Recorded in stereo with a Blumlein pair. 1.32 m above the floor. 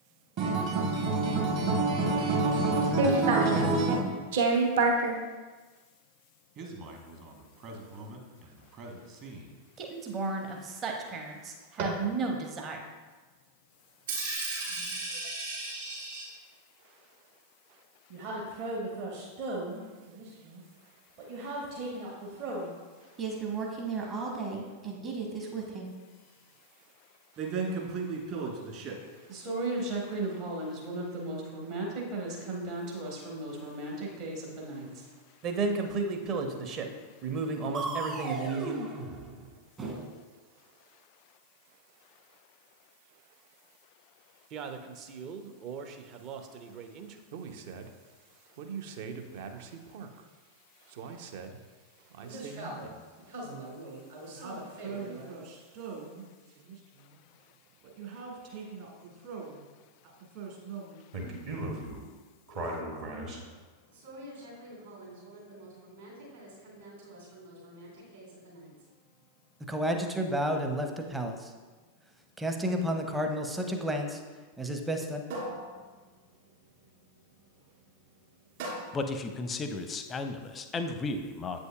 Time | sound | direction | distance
0.4 | a guitar | 45° right | 1.1 m
3.0 | a woman speaking | 55° right | 0.8 m
6.5 | a man speaking | 40° right | 1.2 m
9.8 | a woman speaking | 30° right | 0.8 m
11.8 | tapping | 55° right | 1.0 m
14.1 | a dropped coin | 65° right | 2.5 m
18.1 | a woman speaking | 50° right | 1.1 m
23.2 | a woman speaking | 35° right | 1.0 m
27.4 | a man speaking | 40° right | 1.4 m
29.3 | a woman speaking | 55° right | 1.4 m
35.4 | a man speaking | 35° right | 0.7 m
37.7 | crushing | 25° right | 0.9 m
44.5 | a man speaking | 35° right | 0.6 m
47.3 | a man speaking | 50° right | 0.6 m
52.2 | a man speaking | 65° right | 2 m
54.3 | a woman speaking | 45° right | 1.6 m
61.1 | a man speaking | 50° right | 1.1 m
63.9 | a woman speaking | 60° right | 3 m
69.6 | a man speaking | 10° right | 0.6 m
75.3 | a cupboard door | 50° right | 2.5 m
78.9 | a man speaking | 20° left | 0.5 m